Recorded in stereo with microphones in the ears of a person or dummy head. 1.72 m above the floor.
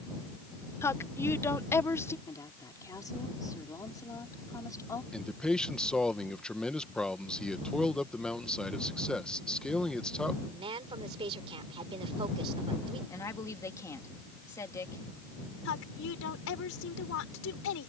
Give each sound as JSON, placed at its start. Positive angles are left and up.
{"t": 0.8, "sound": "a woman speaking", "side_deg": 15}
{"t": 2.3, "sound": "a woman speaking", "side_deg": 15}
{"t": 5.1, "sound": "a man speaking", "side_deg": 0}
{"t": 10.5, "sound": "a woman speaking", "side_deg": -25}
{"t": 13.1, "sound": "a woman speaking", "side_deg": 20}
{"t": 15.7, "sound": "a woman speaking", "side_deg": 70}